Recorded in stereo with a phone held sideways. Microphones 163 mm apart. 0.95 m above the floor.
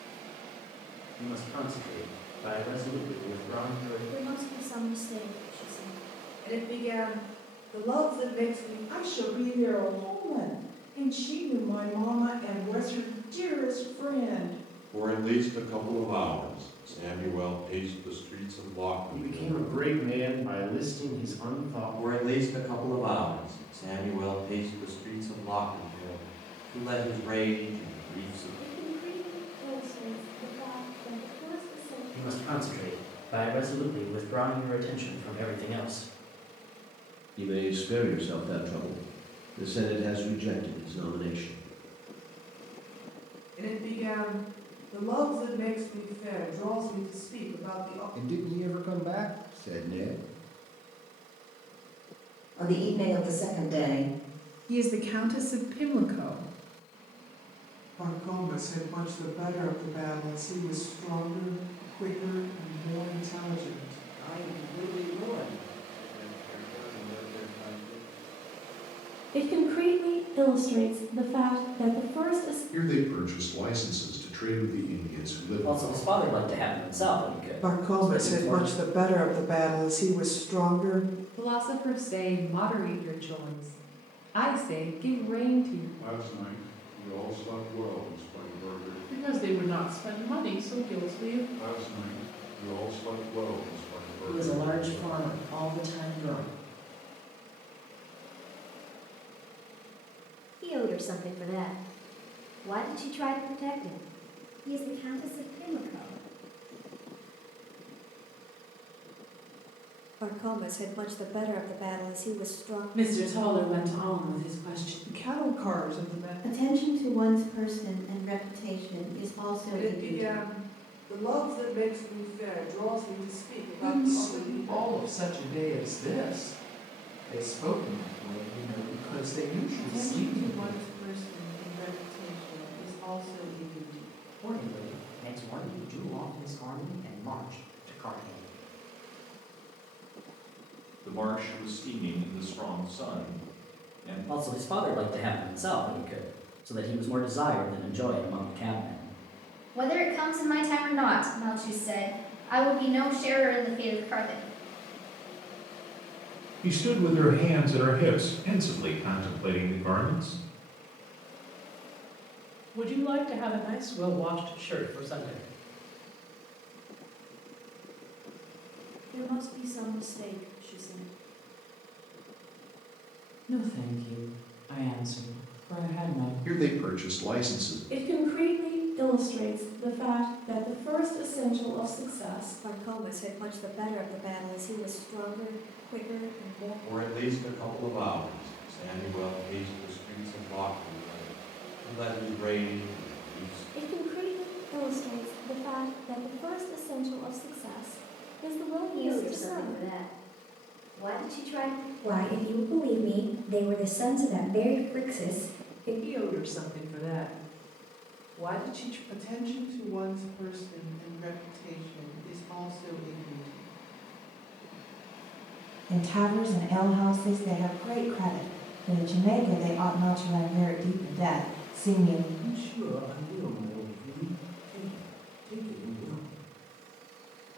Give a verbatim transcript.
You must consecrate by resolutely withdrawing your... There must be some mistake, she said. And it began, the love that makes me, I shall be there alone. And she knew my mama and was her dearest friend. For at least a couple of hours, Samuel paced the streets of Lockley. He became a great man by listing his unthought. For at least a couple of hours, Samuel paced the streets of Lockley to let his rage and griefs of... You must concentrate by resolutely withdrawing your attention from everything else. You may spare yourself that trouble. The Senate has rejected his nomination. And it began, the love that makes me fair draws me to speak about the... And didn't he ever come back? Said Ned. On the evening of the second day, he is the Countess of Pimlico. Barcomas had much the better of the balance. He was stronger, quicker, and more intelligent. I am completely ruined. It concretely illustrates the fact that the first... Here they purchased licenses to trade with the Indians who lived... Also, his father liked to have him himself when he could. Barcomas had much the better of the battle as he was stronger. Philosophers say, moderate your joys. I say, give rein to your... Last night, we all slept well in spite of Burger. Because they would not spend money so guiltily. Last night, we all slept well in spite of Burger. He was a large farmer, all the time growing. He owed her something for that. Why did she try to protect him? He is the Countess of Pimlico. Barcomas had much the better of the battle as he was strong. Mister Toller went on with his question. The cattle cars of the battle. Attention to one's person and reputation is also it began, the love that makes me fair draws me to speak about the all of such a day as this. They spoke in that way, you know, because they usually sleep to one's person and reputation is also a duty. Accordingly, next morning he drew off his army and marched to Carthage. The marsh was steaming in the strong sun, and also his father liked to have him himself when he could, so that he was more desired than enjoyed among the cabmen. Whether it comes in my time or not, Malchus said, I will be no sharer in the fate of Carthage. He stood with her hands at her hips, pensively contemplating the garments. Would you like to have a nice, well-washed shirt for Sunday? There must be some mistake, she said. No, thank you, I answered, for I had none. Here they purchased licenses. It concretely illustrates the fact that the first essential of success... Barcomas had much the better of the battle as he was stronger, quicker, and more... For at least a couple of hours, Samuel paced the streets of Lockley and let his rage... It concretely illustrates the fact that the first essential of success is the willingness to serve. For that. Why did she try? Why, if you will believe me, they were the sons of that very Phrixus. If he owed her something for that. Why did she try? Attention to one's person and reputation is also a duty. In taverns and alehouses, they have great credit, but in Jamaica, they ought not to run very deep in debt, singing. I'm sure I will, my old queen. Take it, take it, you will.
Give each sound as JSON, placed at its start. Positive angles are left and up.
{"t": 1.2, "sound": "a man speaking", "side_deg": 50, "distance_m": 1.0}
{"t": 4.1, "sound": "a woman speaking", "side_deg": -30, "distance_m": 0.8}
{"t": 6.4, "sound": "a woman speaking", "side_deg": 80, "distance_m": 2.5}
{"t": 8.9, "sound": "a woman speaking", "side_deg": 80, "distance_m": 2.0}
{"t": 14.9, "sound": "a man speaking", "side_deg": -35, "distance_m": 1.2}
{"t": 19.1, "sound": "a man speaking", "side_deg": -25, "distance_m": 1.2}
{"t": 22.0, "sound": "a man speaking", "side_deg": 20, "distance_m": 1.3}
{"t": 28.6, "sound": "a woman speaking", "side_deg": 50, "distance_m": 1.6}
{"t": 32.1, "sound": "a man speaking", "side_deg": 65, "distance_m": 1.3}
{"t": 37.4, "sound": "a man speaking", "side_deg": -30, "distance_m": 0.6}
{"t": 43.6, "sound": "a woman speaking", "side_deg": 55, "distance_m": 1.3}
{"t": 48.1, "sound": "a man speaking", "side_deg": -45, "distance_m": 0.5}
{"t": 52.6, "sound": "a woman speaking", "side_deg": 65, "distance_m": 2.0}
{"t": 54.7, "sound": "a woman speaking", "side_deg": -75, "distance_m": 0.7}
{"t": 58.0, "sound": "a woman speaking", "side_deg": 20, "distance_m": 1.4}
{"t": 64.2, "sound": "a man speaking", "side_deg": 70, "distance_m": 2.5}
{"t": 69.3, "sound": "a woman speaking", "side_deg": -35, "distance_m": 0.6}
{"t": 72.7, "sound": "a man speaking", "side_deg": 75, "distance_m": 2.0}
{"t": 75.6, "sound": "a man speaking", "side_deg": 60, "distance_m": 1.9}
{"t": 77.6, "sound": "a woman speaking", "side_deg": 5, "distance_m": 0.6}
{"t": 81.4, "sound": "a woman speaking", "side_deg": 50, "distance_m": 0.8}
{"t": 86.0, "sound": "a man speaking", "side_deg": 75, "distance_m": 1.9}
{"t": 89.1, "sound": "a woman speaking", "side_deg": -20, "distance_m": 1.1}
{"t": 91.6, "sound": "a man speaking", "side_deg": 30, "distance_m": 1.3}
{"t": 94.3, "sound": "a woman speaking", "side_deg": -45, "distance_m": 1.3}
{"t": 100.6, "sound": "a woman speaking", "side_deg": 5, "distance_m": 0.6}
{"t": 104.7, "sound": "a woman speaking", "side_deg": -65, "distance_m": 1.1}
{"t": 110.2, "sound": "a woman speaking", "side_deg": -35, "distance_m": 0.5}
{"t": 112.9, "sound": "a woman speaking", "side_deg": -40, "distance_m": 0.9}
{"t": 115.1, "sound": "a woman speaking", "side_deg": -20, "distance_m": 0.9}
{"t": 116.4, "sound": "a woman speaking", "side_deg": 65, "distance_m": 1.3}
{"t": 119.7, "sound": "a woman speaking", "side_deg": 70, "distance_m": 2.0}
{"t": 123.8, "sound": "a woman speaking", "side_deg": -30, "distance_m": 1.6}
{"t": 129.8, "sound": "a woman speaking", "side_deg": -25, "distance_m": 1.1}
{"t": 134.4, "sound": "a man speaking", "side_deg": 20, "distance_m": 1.1}
{"t": 141.1, "sound": "a man speaking", "side_deg": 30, "distance_m": 1.3}
{"t": 144.3, "sound": "a man speaking", "side_deg": -15, "distance_m": 0.8}
{"t": 149.8, "sound": "a woman speaking", "side_deg": -10, "distance_m": 1.5}
{"t": 156.6, "sound": "a man speaking", "side_deg": -65, "distance_m": 0.9}
{"t": 162.7, "sound": "a woman speaking", "side_deg": 0, "distance_m": 1.4}
{"t": 169.1, "sound": "a woman speaking", "side_deg": -50, "distance_m": 0.8}
{"t": 173.5, "sound": "a woman speaking", "side_deg": 50, "distance_m": 1.1}
{"t": 176.4, "sound": "a man speaking", "side_deg": -5, "distance_m": 0.9}
{"t": 177.9, "sound": "a woman speaking", "side_deg": -40, "distance_m": 1.1}
{"t": 182.6, "sound": "a woman speaking", "side_deg": -35, "distance_m": 0.6}
{"t": 186.8, "sound": "a man speaking", "side_deg": 30, "distance_m": 1.6}
{"t": 193.8, "sound": "a woman speaking", "side_deg": -20, "distance_m": 0.5}
{"t": 198.9, "sound": "a woman speaking", "side_deg": 70, "distance_m": 1.6}
{"t": 202.0, "sound": "a woman speaking", "side_deg": -60, "distance_m": 1.0}
{"t": 206.0, "sound": "a woman speaking", "side_deg": 5, "distance_m": 1.4}
{"t": 209.1, "sound": "a woman speaking", "side_deg": 70, "distance_m": 1.5}
{"t": 215.9, "sound": "a woman speaking", "side_deg": -35, "distance_m": 1.6}
{"t": 222.3, "sound": "a man speaking", "side_deg": -35, "distance_m": 1.1}